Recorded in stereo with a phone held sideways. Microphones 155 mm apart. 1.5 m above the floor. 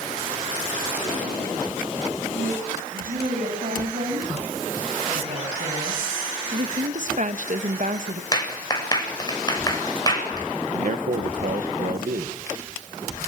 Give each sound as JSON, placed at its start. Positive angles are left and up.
{"t": 2.3, "sound": "a woman speaking", "side_deg": -70, "distance_m": 7.5}
{"t": 6.5, "sound": "a woman speaking", "side_deg": -60, "distance_m": 2.0}
{"t": 8.3, "sound": "a clap", "side_deg": 30, "distance_m": 7.0}
{"t": 10.7, "sound": "a man speaking", "side_deg": -65, "distance_m": 1.9}